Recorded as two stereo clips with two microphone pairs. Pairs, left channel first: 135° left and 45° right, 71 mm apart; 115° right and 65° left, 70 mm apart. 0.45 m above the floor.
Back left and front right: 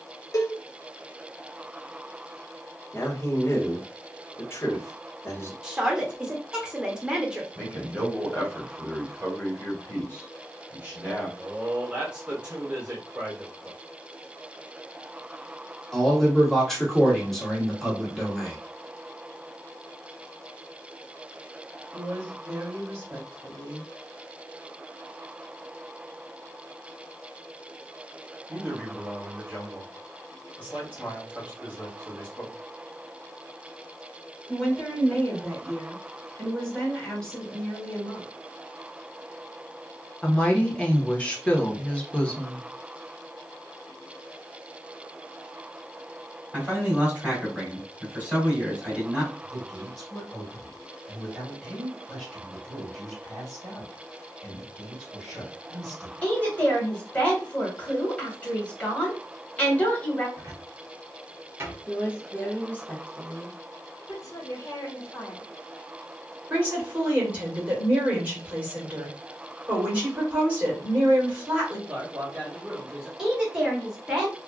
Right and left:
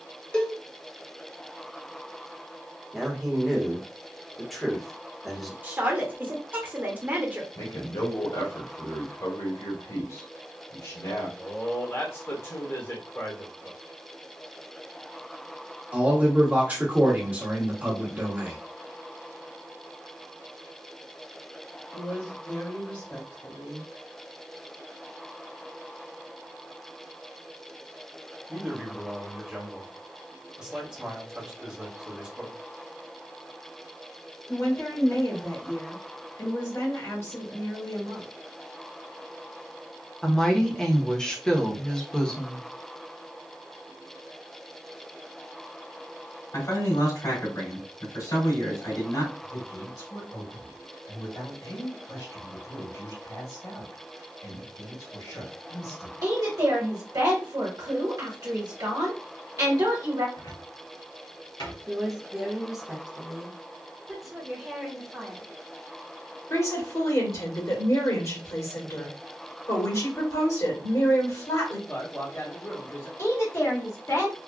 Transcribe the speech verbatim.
Now he knew the truth that his Charlotte is an excellent manager. Make a noble effort for the recovery of your peace. You snap. Oh, that's the tune, is it? Cried the cook. All LibriVox recordings are in the public domain. Yours very respectfully. Neither of you belong in the jungle. A slight smile touched his lips as he spoke. He went there in May of that year, and was then absent nearly a month. A mighty anguish filled his bosom. I finally lost track of Raymond, and for several years I did not... The gates were open, and without any question the villagers passed out, and the gates were shut instantly. Ain't it there in his bed for a clue after he's gone? And don't you rec... Yours very respectfully. Put some of your hair in the fire. Grace had fully intended that Miriam should play Cinder, but when she proposed it, Miriam flatly... Clark walked out of the room to his... Ain't it there in his bed?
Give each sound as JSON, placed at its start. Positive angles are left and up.
{"t": 0.3, "sound": "a cowbell", "azimuth_deg": 170, "distance_m": 1.0}
{"t": 2.9, "sound": "a man speaking", "azimuth_deg": 160, "distance_m": 1.0}
{"t": 5.6, "sound": "a woman speaking", "azimuth_deg": 25, "distance_m": 1.0}
{"t": 7.5, "sound": "a man speaking", "azimuth_deg": -110, "distance_m": 2.0}
{"t": 11.4, "sound": "a man speaking", "azimuth_deg": -105, "distance_m": 1.7}
{"t": 15.9, "sound": "a man speaking", "azimuth_deg": 55, "distance_m": 1.2}
{"t": 21.9, "sound": "a woman speaking", "azimuth_deg": -80, "distance_m": 1.4}
{"t": 28.5, "sound": "a man speaking", "azimuth_deg": 0, "distance_m": 1.2}
{"t": 34.5, "sound": "a woman speaking", "azimuth_deg": -150, "distance_m": 1.5}
{"t": 40.2, "sound": "a woman speaking", "azimuth_deg": 180, "distance_m": 0.8}
{"t": 46.5, "sound": "a man speaking", "azimuth_deg": -115, "distance_m": 2.0}
{"t": 49.4, "sound": "a man speaking", "azimuth_deg": -140, "distance_m": 2.0}
{"t": 56.2, "sound": "a woman speaking", "azimuth_deg": 70, "distance_m": 1.2}
{"t": 60.4, "sound": "a cupboard door", "azimuth_deg": -95, "distance_m": 1.0}
{"t": 61.9, "sound": "a woman speaking", "azimuth_deg": 140, "distance_m": 1.0}
{"t": 64.1, "sound": "a woman speaking", "azimuth_deg": 155, "distance_m": 1.2}
{"t": 66.5, "sound": "a woman speaking", "azimuth_deg": -105, "distance_m": 1.9}
{"t": 71.9, "sound": "a man speaking", "azimuth_deg": -110, "distance_m": 1.1}
{"t": 73.2, "sound": "a woman speaking", "azimuth_deg": -115, "distance_m": 1.3}